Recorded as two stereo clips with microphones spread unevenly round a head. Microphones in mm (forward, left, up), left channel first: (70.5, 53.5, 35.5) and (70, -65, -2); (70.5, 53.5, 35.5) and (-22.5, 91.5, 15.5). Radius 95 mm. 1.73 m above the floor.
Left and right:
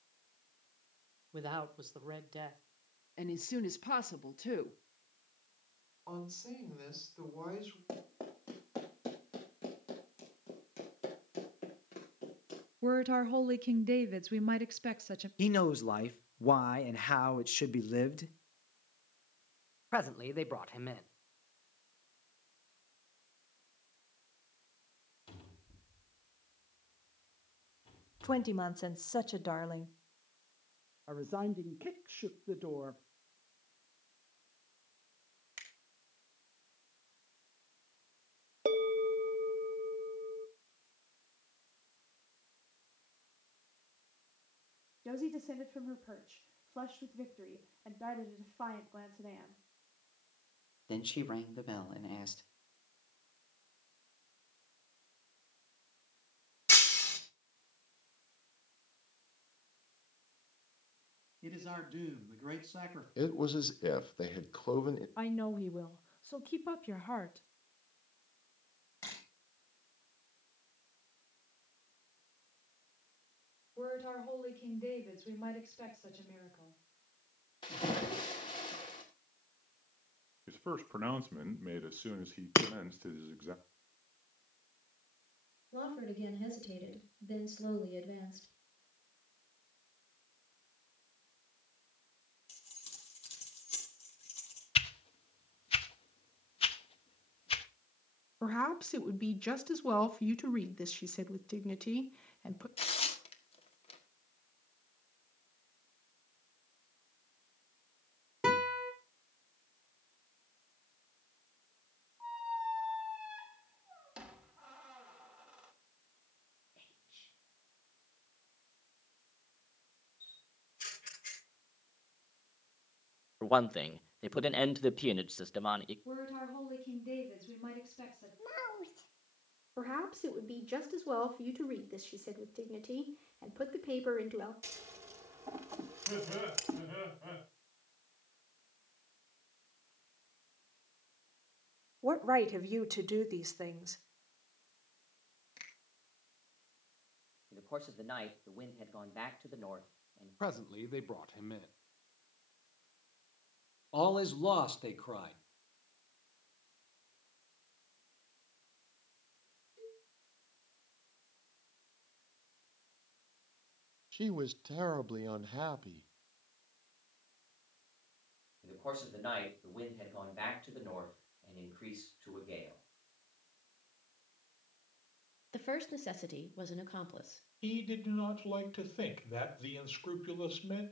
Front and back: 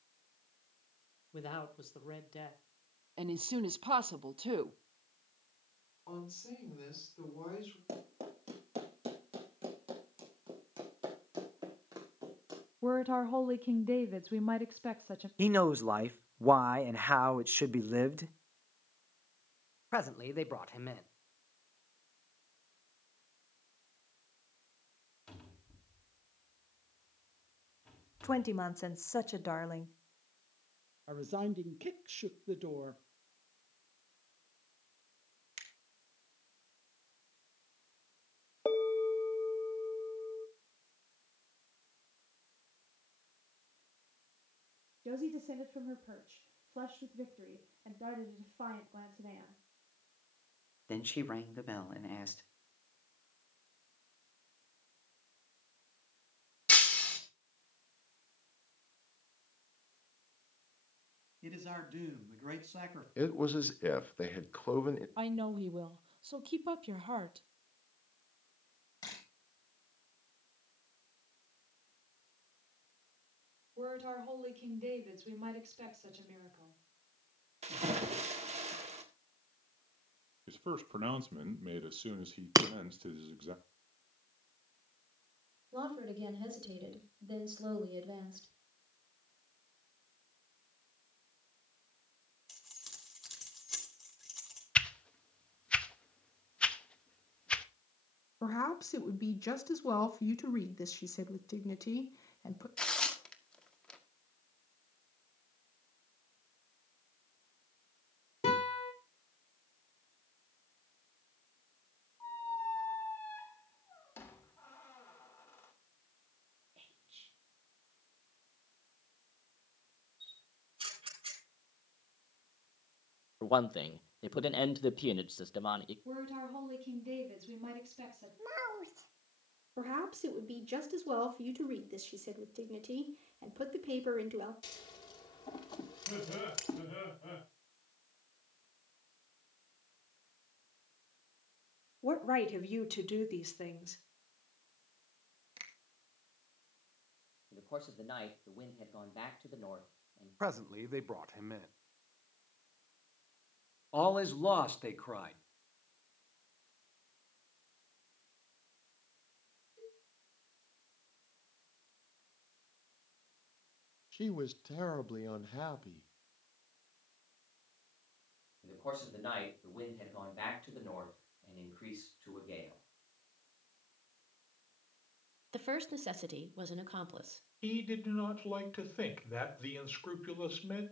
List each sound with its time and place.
1.3 s a man speaking: 35° right, 1.2 m
3.2 s a woman speaking: 120° left, 0.5 m
6.1 s a woman speaking: 5° left, 8 m
7.9 s running footsteps: 165° left, 3.5 m; by 12.6 s 105° left, 5.5 m
12.8 s a woman speaking: 115° right, 0.5 m
15.4 s a man speaking: 90° left, 0.5 m
19.9 s a man speaking: 30° left, 0.9 m
25.3 s a cupboard door: 55° left, 6 m
28.2 s a woman speaking: 40° left, 1.0 m
31.1 s a woman speaking: straight behind, 0.6 m
35.6 s a finger snap: 170° right, 1.9 m
38.6 s a bell: 90° right, 0.6 m
45.0 s a woman speaking: straight behind, 1.2 m
50.9 s a man speaking: 45° left, 1.7 m
56.7 s breaking glass: 40° left, 2 m
61.4 s a man speaking: 160° right, 1.9 m
63.2 s a man speaking: 50° left, 1.0 m
65.2 s a woman speaking: 140° left, 0.7 m
69.0 s a camera shutter: 25° left, 8.5 m
73.8 s a woman speaking: 165° left, 5 m
77.6 s a splash: 155° left, 1.9 m
80.5 s a man speaking: 175° left, 0.7 m
82.5 s breaking glass: 110° left, 1.5 m
85.7 s a woman speaking: 120° left, 6.5 m
92.5 s keys jangling: 65° left, 4.5 m
94.8 s a whoosh: 55° left, 1.0 m
98.4 s a woman speaking: 20° left, 1.1 m
102.8 s tearing paper: 60° left, 1.9 m
108.4 s a guitar: straight ahead, 4 m
112.2 s a squeak: 10° left, 1.6 m
116.8 s whispering: 140° left, 1.5 m
120.2 s a camera shutter: 130° left, 8 m
123.4 s a man speaking: 10° left, 0.6 m
126.0 s a woman speaking: 155° left, 7.5 m
128.4 s a child speaking: 100° left, 0.9 m
129.8 s a woman speaking: 175° right, 1.8 m
134.6 s scissors: 15° right, 1.9 m
136.1 s laughter: 5° right, 7.5 m
142.0 s a woman speaking: 25° right, 1.4 m
145.6 s a finger snap: 130° left, 1.8 m
147.5 s a man speaking: 15° left, 1.5 m
150.4 s a man speaking: 90° left, 0.7 m
153.9 s a man speaking: 50° left, 1.6 m
159.8 s a cowbell: 20° left, 7 m
164.1 s a man speaking: 30° right, 0.5 m
168.6 s a man speaking: 15° left, 7 m
175.5 s a woman speaking: 140° left, 1.2 m
177.6 s a man speaking: 50° left, 3 m